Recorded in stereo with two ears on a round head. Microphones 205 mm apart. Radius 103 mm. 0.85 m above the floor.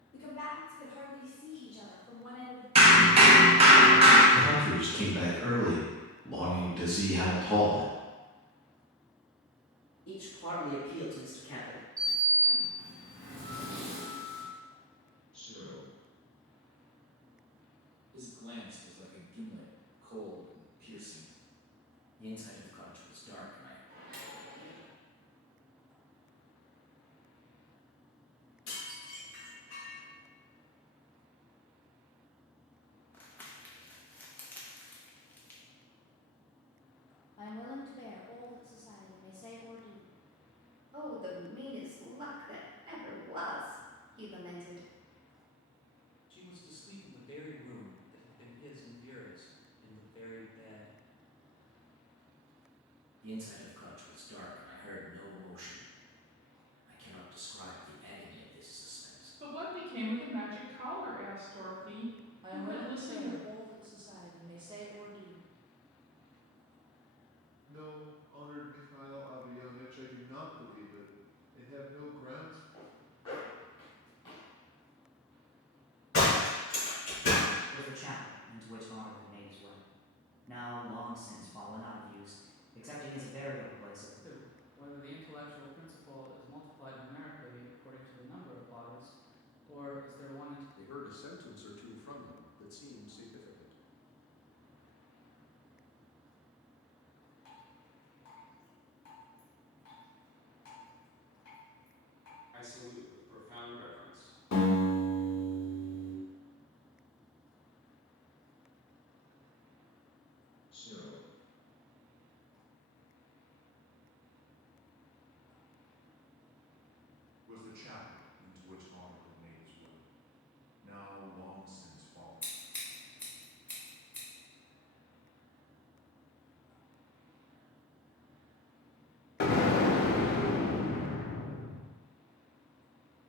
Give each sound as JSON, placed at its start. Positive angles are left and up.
{"t": 0.1, "sound": "a woman speaking", "side_deg": 60, "distance_m": 1.8}
{"t": 2.8, "sound": "hammering", "side_deg": -25, "distance_m": 0.7}
{"t": 4.3, "sound": "a man speaking", "side_deg": 5, "distance_m": 1.0}
{"t": 10.1, "sound": "a man speaking", "side_deg": 65, "distance_m": 1.4}
{"t": 12.0, "sound": "a sliding door", "side_deg": -15, "distance_m": 1.1}
{"t": 15.3, "sound": "a man speaking", "side_deg": 15, "distance_m": 1.1}
{"t": 18.1, "sound": "a man speaking", "side_deg": -45, "distance_m": 1.3}
{"t": 22.2, "sound": "a man speaking", "side_deg": 5, "distance_m": 1.0}
{"t": 23.9, "sound": "a microwave", "side_deg": -40, "distance_m": 1.0}
{"t": 28.7, "sound": "dishes clattering", "side_deg": 60, "distance_m": 2.0}
{"t": 33.1, "sound": "crumpling", "side_deg": 10, "distance_m": 0.5}
{"t": 37.4, "sound": "a woman speaking", "side_deg": 25, "distance_m": 0.6}
{"t": 40.9, "sound": "a woman speaking", "side_deg": -20, "distance_m": 1.2}
{"t": 46.3, "sound": "a man speaking", "side_deg": 20, "distance_m": 0.9}
{"t": 53.2, "sound": "a man speaking", "side_deg": -60, "distance_m": 1.3}
{"t": 59.4, "sound": "a woman speaking", "side_deg": -25, "distance_m": 1.0}
{"t": 62.4, "sound": "a woman speaking", "side_deg": -20, "distance_m": 0.8}
{"t": 67.7, "sound": "a man speaking", "side_deg": -65, "distance_m": 1.5}
{"t": 72.7, "sound": "a zipper", "side_deg": 20, "distance_m": 1.0}
{"t": 76.1, "sound": "a door slam", "side_deg": 55, "distance_m": 1.8}
{"t": 77.7, "sound": "a man speaking", "side_deg": 0, "distance_m": 0.9}
{"t": 84.2, "sound": "a man speaking", "side_deg": 10, "distance_m": 0.7}
{"t": 90.8, "sound": "a man speaking", "side_deg": 65, "distance_m": 0.7}
{"t": 97.5, "sound": "dripping", "side_deg": 70, "distance_m": 1.7}
{"t": 102.5, "sound": "a man speaking", "side_deg": -15, "distance_m": 1.5}
{"t": 104.5, "sound": "a guitar", "side_deg": 60, "distance_m": 1.4}
{"t": 110.7, "sound": "a man speaking", "side_deg": 25, "distance_m": 0.7}
{"t": 117.5, "sound": "a man speaking", "side_deg": -45, "distance_m": 1.0}
{"t": 122.4, "sound": "scissors", "side_deg": 5, "distance_m": 0.8}
{"t": 129.4, "sound": "an explosion", "side_deg": 40, "distance_m": 0.5}